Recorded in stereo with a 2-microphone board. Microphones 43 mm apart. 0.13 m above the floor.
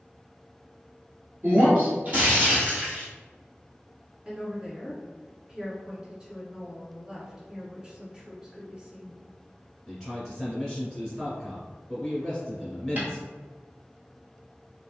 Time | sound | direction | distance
1.4 | breaking glass | 35° right (ahead or behind) | 1.9 m
4.2 | a woman speaking | 20° right (ahead or behind) | 1.3 m
9.9 | a man speaking | 10° right (ahead or behind) | 1.4 m
13.0 | a snare drum | 40° right (ahead or behind) | 1.3 m